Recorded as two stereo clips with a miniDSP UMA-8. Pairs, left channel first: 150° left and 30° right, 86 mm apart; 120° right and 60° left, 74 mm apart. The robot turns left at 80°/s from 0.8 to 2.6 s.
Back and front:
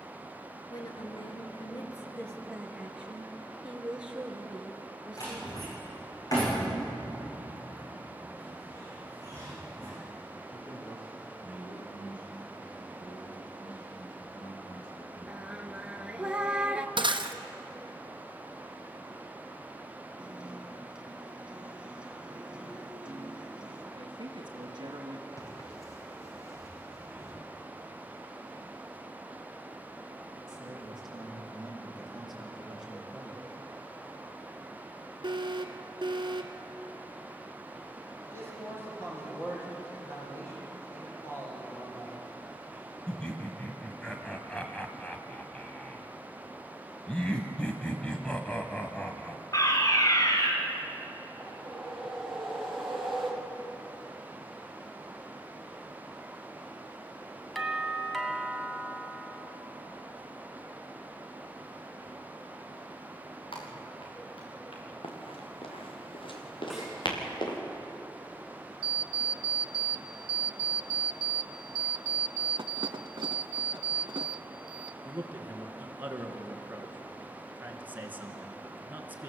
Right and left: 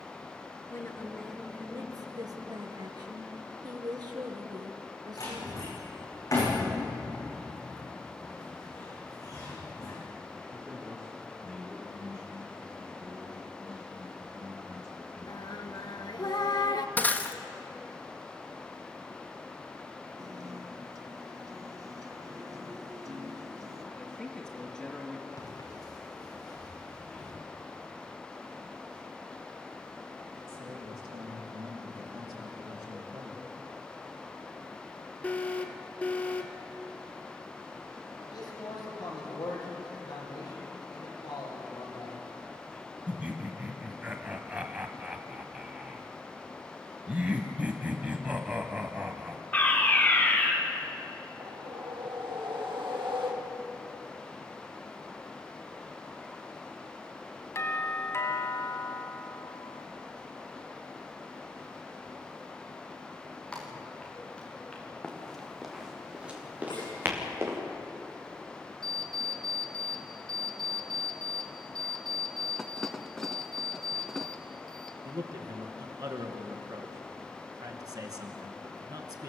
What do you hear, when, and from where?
0.7 s a woman speaking: 170° right, 3 m; by 5.8 s 45° left, 3 m
5.2 s a door slam: 165° right, 9.5 m
10.5 s a man speaking: 115° left, 6.5 m
15.3 s singing: 110° right, 1.0 m
17.0 s breaking glass: 55° right, 1.4 m
20.2 s a guitar: 45° left, 1.9 m
23.9 s a man speaking: 45° right, 1.7 m
25.4 s footsteps: 155° right, 6.5 m
30.5 s a man speaking: 60° left, 6 m
35.2 s an alarm: 55° right, 1.7 m
38.2 s a man speaking: 145° right, 7 m
43.1 s laughter: 90° left, 1.4 m
49.5 s a fire alarm: straight behind, 3 m
51.4 s a whoosh: 60° left, 4.5 m
57.5 s a doorbell: 120° right, 1.8 m
63.5 s typing on a keyboard: 160° left, 5 m
65.0 s running footsteps: 160° left, 4 m; by 67.6 s 115° left, 5 m
66.7 s a snare drum: 120° right, 8 m
68.8 s an alarm clock: 35° right, 0.8 m
75.0 s a man speaking: 40° left, 3 m